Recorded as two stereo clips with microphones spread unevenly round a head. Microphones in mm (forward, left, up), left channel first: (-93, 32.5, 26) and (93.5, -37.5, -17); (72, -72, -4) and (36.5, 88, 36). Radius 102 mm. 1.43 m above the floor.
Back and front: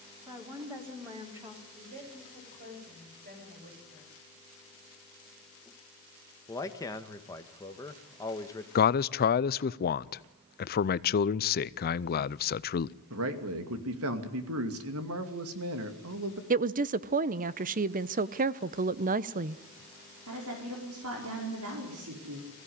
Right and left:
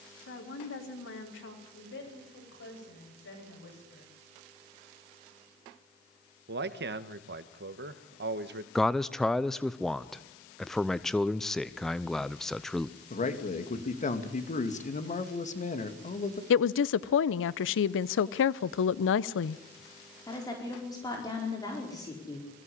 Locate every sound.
0.3 s a woman speaking: 100° right, 4 m
1.7 s a woman speaking: 70° right, 9 m
6.5 s a man speaking: 85° left, 1.7 m
8.8 s a man speaking: 155° right, 0.5 m
13.1 s a man speaking: 35° right, 2.5 m
16.5 s a woman speaking: 75° right, 0.6 m
20.3 s a woman speaking: 10° right, 4.5 m